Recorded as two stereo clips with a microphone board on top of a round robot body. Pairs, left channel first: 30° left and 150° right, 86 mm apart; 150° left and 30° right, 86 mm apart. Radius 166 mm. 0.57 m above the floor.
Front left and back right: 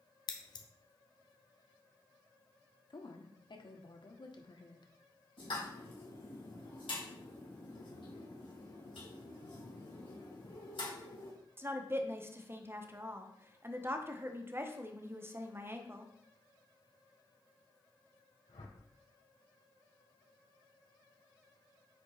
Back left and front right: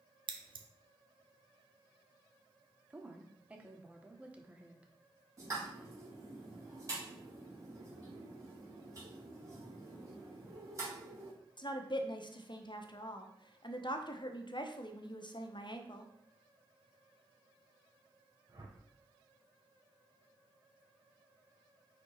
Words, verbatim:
Go on, echoed Barbara, lifting her head. It's not a bit nice to faint after all, and the doctor hurt me dreadfully when he was setting my ankle.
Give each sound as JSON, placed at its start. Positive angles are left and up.
{"t": 0.3, "sound": "scissors", "azimuth_deg": -5, "distance_m": 0.8}
{"t": 2.9, "sound": "a woman speaking", "azimuth_deg": 45, "distance_m": 1.4}
{"t": 5.4, "sound": "a pop", "azimuth_deg": 25, "distance_m": 3.5}
{"t": 11.6, "sound": "a woman speaking", "azimuth_deg": 150, "distance_m": 1.1}
{"t": 18.5, "sound": "a whoosh", "azimuth_deg": 10, "distance_m": 1.2}